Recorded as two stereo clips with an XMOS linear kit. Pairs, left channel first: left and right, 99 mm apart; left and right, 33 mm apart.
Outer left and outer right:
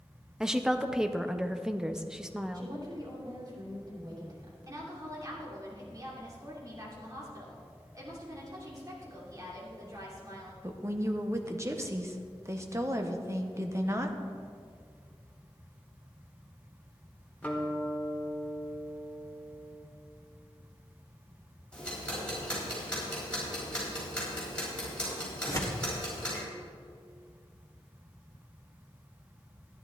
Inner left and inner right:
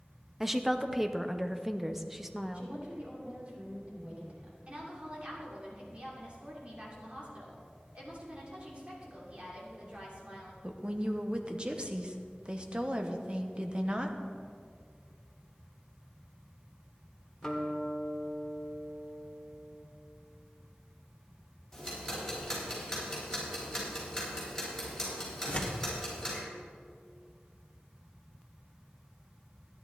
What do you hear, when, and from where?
0.4 s a woman speaking: 5° right (ahead or behind), 0.6 m
2.5 s a woman speaking: 55° right (ahead or behind), 2.5 m
4.7 s a woman speaking: 35° right (ahead or behind), 2.5 m
10.6 s a woman speaking: 30° right (ahead or behind), 0.9 m
17.4 s a guitar: 15° left (ahead or behind), 1.4 m
21.7 s ticking: 10° left (ahead or behind), 4 m
25.4 s tearing paper: 35° left (ahead or behind), 1.5 m